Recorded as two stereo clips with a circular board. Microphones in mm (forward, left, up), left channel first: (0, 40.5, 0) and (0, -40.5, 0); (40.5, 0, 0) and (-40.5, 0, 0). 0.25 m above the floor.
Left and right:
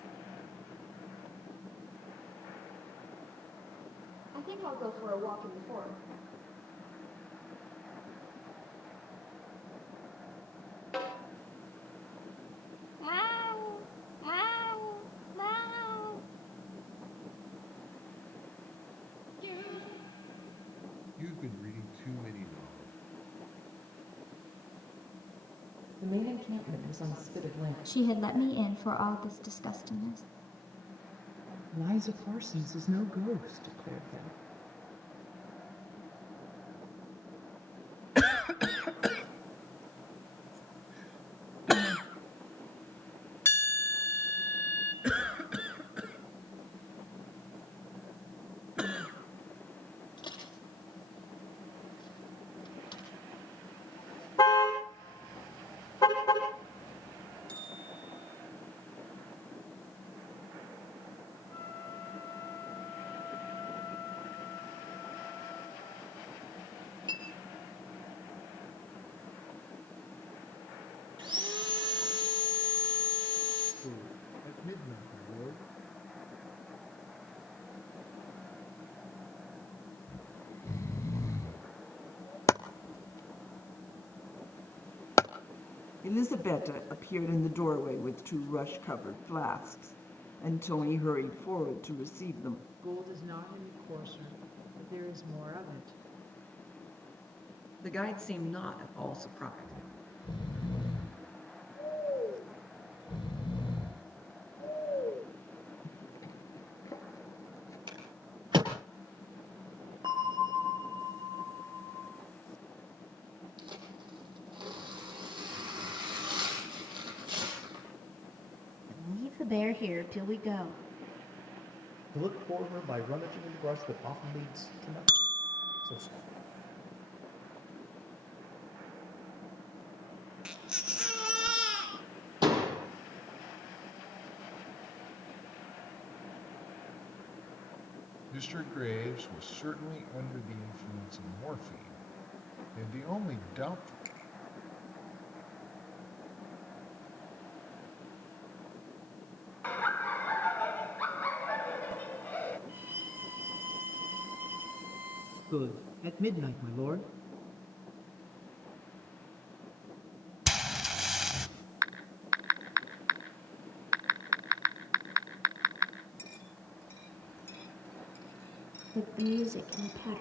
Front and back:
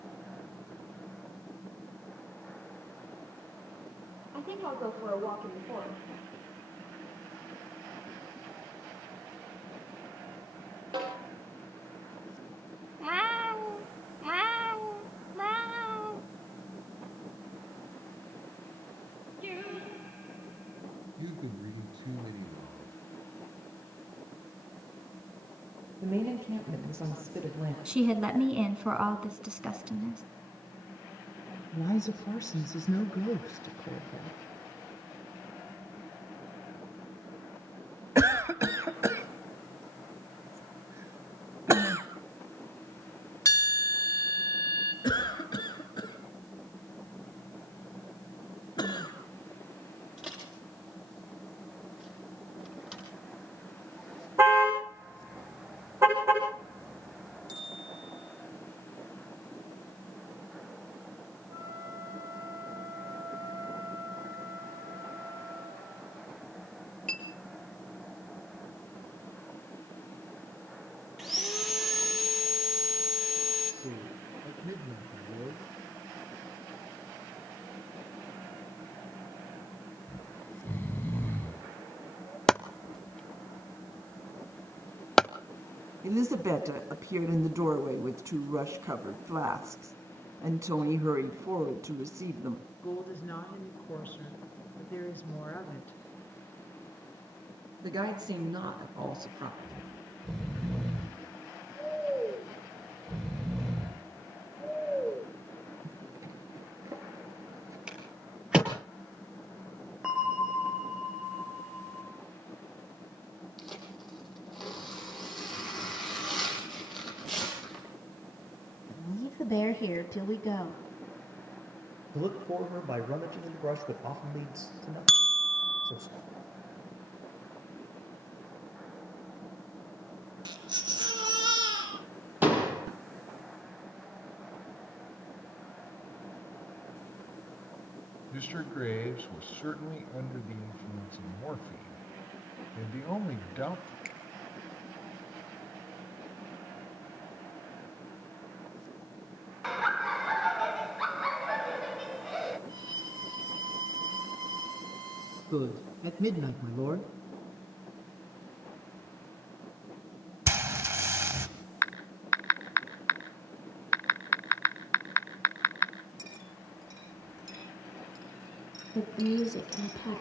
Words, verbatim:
I think I'll go for a walk in the forest. You've been reading too many novels. The main encampment was on a spit of land. She had let me in for all this disgustingness. Liza Parsons is no ghost, declared Beth. At midnight, my lord. Elisabetta appeared in the doorway with two rush-covered flasks, and Tony hurried forward to receive them. Gold is not any coarser, but there is more of it. The guide seemed not at all surprised. The bear here till we go. To look for her by rummaging in the brush but often leads to nothing. So small. Mister Graves was certainly under the influence of morphine, and the only doubtful Good. At midnight, my lord. The music and the pattern.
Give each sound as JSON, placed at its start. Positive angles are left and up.
{"t": 4.3, "sound": "a woman speaking", "azimuth_deg": -115, "distance_m": 8.5}
{"t": 10.9, "sound": "a snare drum", "azimuth_deg": 180, "distance_m": 10.0}
{"t": 13.0, "sound": "a cat meowing", "azimuth_deg": 105, "distance_m": 0.7}
{"t": 19.4, "sound": "singing", "azimuth_deg": 110, "distance_m": 4.0}
{"t": 21.2, "sound": "a man speaking", "azimuth_deg": -165, "distance_m": 4.5}
{"t": 26.0, "sound": "a woman speaking", "azimuth_deg": -125, "distance_m": 5.0}
{"t": 27.9, "sound": "a woman speaking", "azimuth_deg": 105, "distance_m": 3.0}
{"t": 31.7, "sound": "a woman speaking", "azimuth_deg": -45, "distance_m": 3.0}
{"t": 38.1, "sound": "a cough", "azimuth_deg": 180, "distance_m": 1.1}
{"t": 43.5, "sound": "a bell", "azimuth_deg": 40, "distance_m": 2.0}
{"t": 45.0, "sound": "a cough", "azimuth_deg": -15, "distance_m": 3.5}
{"t": 50.2, "sound": "dishes clattering", "azimuth_deg": 100, "distance_m": 6.0}
{"t": 54.4, "sound": "a car horn", "azimuth_deg": 125, "distance_m": 7.5}
{"t": 57.5, "sound": "a bell", "azimuth_deg": 165, "distance_m": 7.5}
{"t": 61.5, "sound": "a flute", "azimuth_deg": 150, "distance_m": 5.5}
{"t": 67.1, "sound": "a clink", "azimuth_deg": -75, "distance_m": 4.0}
{"t": 71.2, "sound": "sawing", "azimuth_deg": -90, "distance_m": 3.5}
{"t": 73.8, "sound": "a man speaking", "azimuth_deg": 140, "distance_m": 3.5}
{"t": 80.1, "sound": "snoring", "azimuth_deg": 60, "distance_m": 2.0}
{"t": 82.5, "sound": "chopping", "azimuth_deg": 80, "distance_m": 0.5}
{"t": 86.0, "sound": "a woman speaking", "azimuth_deg": 140, "distance_m": 2.5}
{"t": 92.8, "sound": "a woman speaking", "azimuth_deg": -65, "distance_m": 3.5}
{"t": 97.8, "sound": "a woman speaking", "azimuth_deg": 170, "distance_m": 3.5}
{"t": 99.7, "sound": "snoring", "azimuth_deg": 95, "distance_m": 6.5}
{"t": 105.8, "sound": "a zipper", "azimuth_deg": 135, "distance_m": 3.0}
{"t": 107.9, "sound": "a rattle", "azimuth_deg": -100, "distance_m": 5.0}
{"t": 110.0, "sound": "a bell", "azimuth_deg": -100, "distance_m": 2.5}
{"t": 113.6, "sound": "tearing paper", "azimuth_deg": -90, "distance_m": 7.0}
{"t": 118.9, "sound": "a woman speaking", "azimuth_deg": -35, "distance_m": 1.9}
{"t": 122.1, "sound": "a man speaking", "azimuth_deg": -135, "distance_m": 4.5}
{"t": 125.1, "sound": "a bell", "azimuth_deg": -85, "distance_m": 1.1}
{"t": 130.4, "sound": "a baby crying", "azimuth_deg": -170, "distance_m": 3.0}
{"t": 132.4, "sound": "a door slam", "azimuth_deg": -115, "distance_m": 7.5}
{"t": 138.3, "sound": "a man speaking", "azimuth_deg": 15, "distance_m": 1.6}
{"t": 144.1, "sound": "a finger snap", "azimuth_deg": -100, "distance_m": 4.0}
{"t": 149.6, "sound": "laughter", "azimuth_deg": 95, "distance_m": 1.0}
{"t": 152.7, "sound": "a violin", "azimuth_deg": -155, "distance_m": 5.0}
{"t": 155.5, "sound": "a man speaking", "azimuth_deg": -145, "distance_m": 2.5}
{"t": 160.5, "sound": "frying", "azimuth_deg": -170, "distance_m": 1.0}
{"t": 161.8, "sound": "typing on a keyboard", "azimuth_deg": -50, "distance_m": 0.9}
{"t": 166.2, "sound": "a clink", "azimuth_deg": 150, "distance_m": 9.5}
{"t": 168.9, "sound": "a woman speaking", "azimuth_deg": -40, "distance_m": 5.5}